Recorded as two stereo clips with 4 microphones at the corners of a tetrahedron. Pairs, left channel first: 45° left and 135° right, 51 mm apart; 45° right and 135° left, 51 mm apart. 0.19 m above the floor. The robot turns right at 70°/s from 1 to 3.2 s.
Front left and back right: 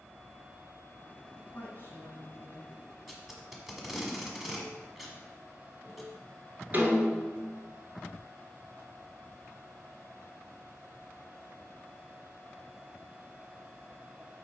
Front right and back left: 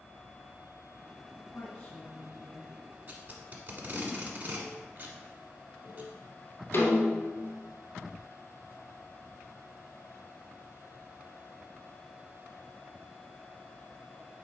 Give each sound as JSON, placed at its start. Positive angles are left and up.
{"t": 1.5, "sound": "a woman speaking", "azimuth_deg": -5, "distance_m": 2.0}
{"t": 3.1, "sound": "tape being pulled", "azimuth_deg": 130, "distance_m": 1.2}
{"t": 6.7, "sound": "a snare drum", "azimuth_deg": -80, "distance_m": 1.6}